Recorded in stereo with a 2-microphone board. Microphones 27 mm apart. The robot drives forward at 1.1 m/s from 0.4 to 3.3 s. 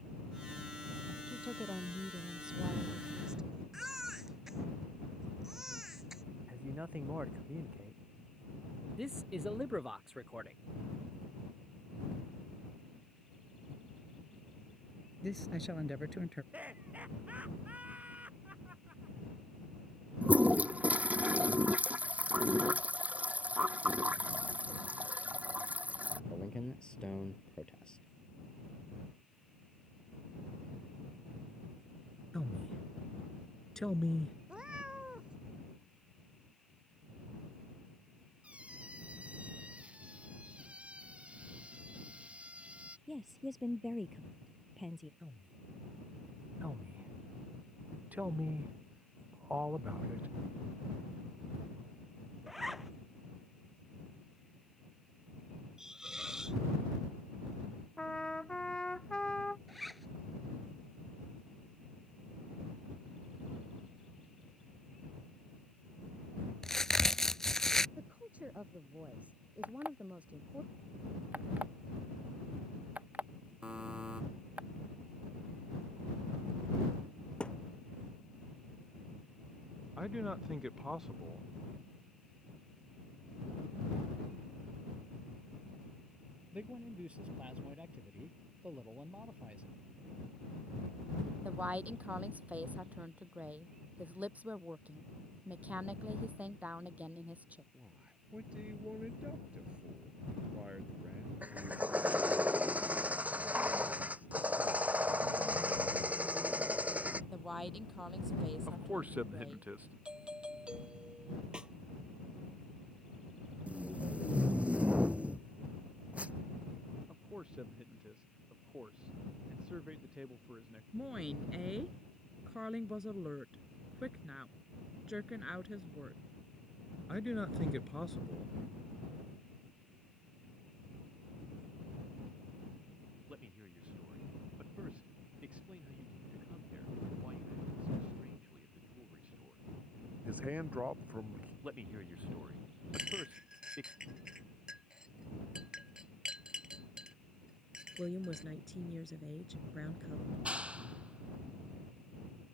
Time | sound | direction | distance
1.3 | a woman speaking | 40° right (ahead or behind) | ?
3.7 | a baby crying | 15° right (ahead or behind) | ?
6.5 | a man speaking | 75° right (ahead or behind) | ?
9.0 | a man speaking | 15° right (ahead or behind) | ?
15.2 | a man speaking | 5° left (ahead or behind) | ?
16.5 | laughter | 65° right (ahead or behind) | ?
20.2 | a toilet flushing | 75° right (ahead or behind) | ?
26.3 | a man speaking | 35° left (ahead or behind) | ?
32.3 | a man speaking | 20° left (ahead or behind) | ?
34.5 | a cat meowing | 40° right (ahead or behind) | ?
38.4 | a squeak | 55° right (ahead or behind) | ?
43.1 | a woman speaking | centre (ahead or behind) | ?
45.2 | a man speaking | 35° right (ahead or behind) | ?
46.6 | a man speaking | 85° right | ?
52.5 | a zipper | 5° right (ahead or behind) | ?
55.8 | a hiss | 25° right (ahead or behind) | ?
58.0 | a trumpet | 30° left (ahead or behind) | ?
59.7 | a zipper | centre (ahead or behind) | ?
66.6 | a crack | 20° left (ahead or behind) | ?
68.0 | a woman speaking | 65° right (ahead or behind) | ?
69.6 | an alarm clock | 85° right | ?
73.6 | a buzzer | 40° right (ahead or behind) | ?
77.4 | a thud | 45° left (ahead or behind) | ?
80.0 | a man speaking | 15° right (ahead or behind) | ?
86.5 | a man speaking | 50° right (ahead or behind) | ?
91.5 | a woman speaking | 70° right (ahead or behind) | ?
97.7 | a man speaking | 45° right (ahead or behind) | ?
101.4 | a drill | 75° right (ahead or behind) | ?
107.3 | a woman speaking | centre (ahead or behind) | ?
108.7 | a man speaking | 80° right | ?
110.0 | a doorbell | 40° right (ahead or behind) | ?
111.5 | a snare drum | 40° right (ahead or behind) | ?
113.7 | tape being pulled | 60° right (ahead or behind) | ?
117.1 | a man speaking | 35° right (ahead or behind) | ?
120.9 | a woman speaking | 20° right (ahead or behind) | ?
127.1 | a man speaking | 10° left (ahead or behind) | ?
133.3 | a man speaking | 50° right (ahead or behind) | ?
140.2 | a man speaking | 70° right (ahead or behind) | ?
141.6 | a man speaking | 55° right (ahead or behind) | ?
142.9 | a clink | 30° right (ahead or behind) | ?
148.0 | a woman speaking | 5° left (ahead or behind) | ?
150.3 | a clap | 50° right (ahead or behind) | ?